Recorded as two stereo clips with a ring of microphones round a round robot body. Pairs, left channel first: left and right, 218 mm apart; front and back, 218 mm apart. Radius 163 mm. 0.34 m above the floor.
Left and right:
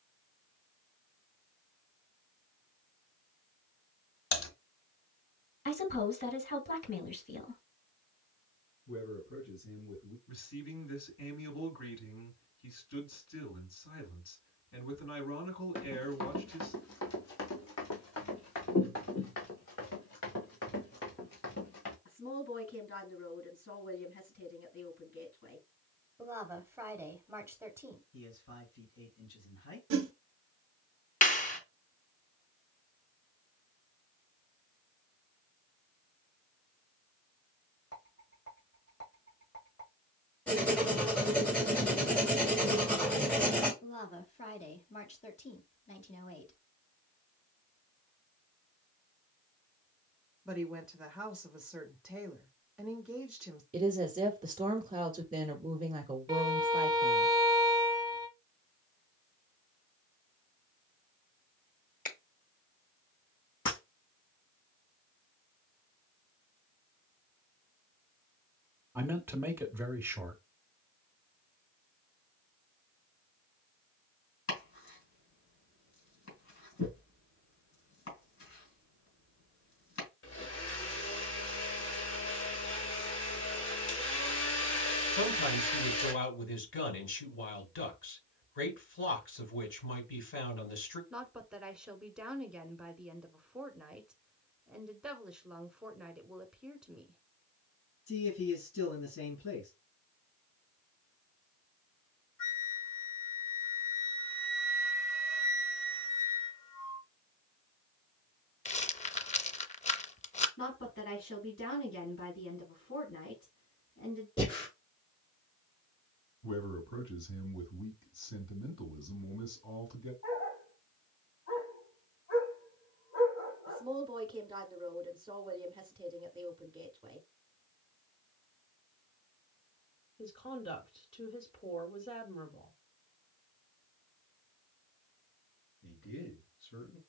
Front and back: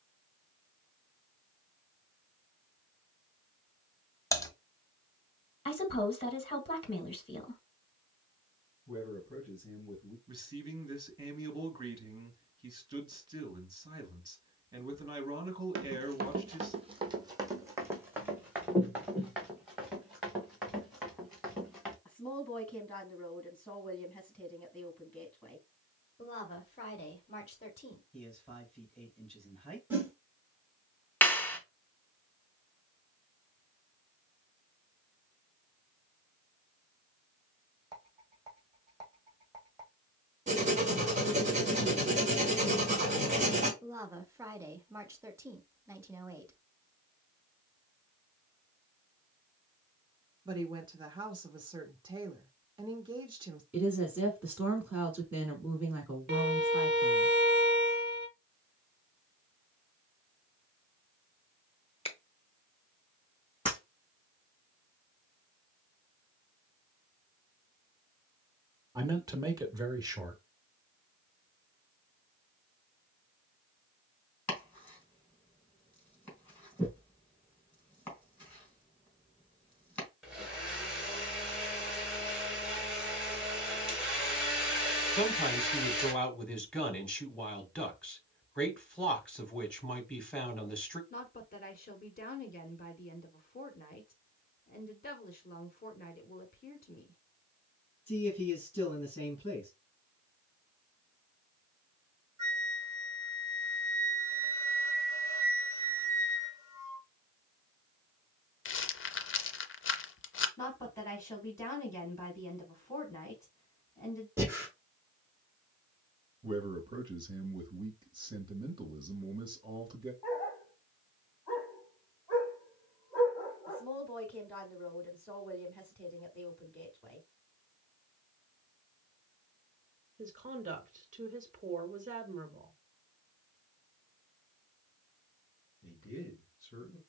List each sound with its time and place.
4.3 s typing on a keyboard: 75° left, 1.1 m
5.7 s a woman speaking: 60° left, 1.6 m
8.9 s a man speaking: 80° left, 3 m
10.3 s a man speaking: 110° left, 2 m
15.8 s running footsteps: 160° left, 0.6 m; by 21.9 s 90° left, 4 m
22.1 s a woman speaking: 80° left, 4 m
26.2 s a woman speaking: 20° right, 1.1 m
28.1 s a man speaking: 85° left, 3 m
29.9 s a whoosh: 95° right, 0.6 m
31.2 s a clap: 75° left, 1.0 m
37.9 s a rattle: 90° left, 3 m
40.5 s writing: 170° left, 1.5 m
43.8 s a woman speaking: 110° left, 1.1 m
50.5 s a woman speaking: 170° right, 0.9 m
53.7 s a woman speaking: 105° right, 1.4 m
56.3 s a violin: 160° right, 0.8 m
62.0 s a finger snap: 55° left, 1.0 m
63.6 s breaking glass: 70° left, 2.5 m
69.0 s a man speaking: 150° right, 1.0 m
74.5 s chopping: 85° left, 4 m
80.2 s a blender: 95° left, 2.5 m
85.1 s a man speaking: 85° left, 2.5 m
91.1 s a woman speaking: 5° right, 1.3 m
98.1 s a man speaking: 80° left, 3.5 m
102.4 s a flute: 70° left, 3.5 m
108.7 s a rattle: 30° left, 0.7 m
110.6 s a woman speaking: 75° left, 2.5 m
114.4 s breathing: 115° left, 1.6 m
116.4 s a man speaking: 115° left, 2.0 m
120.2 s a dog barking: 85° left, 3.5 m
123.7 s a woman speaking: 70° right, 1.2 m
130.2 s a woman speaking: 145° left, 1.1 m
135.8 s a man speaking: 75° left, 3.5 m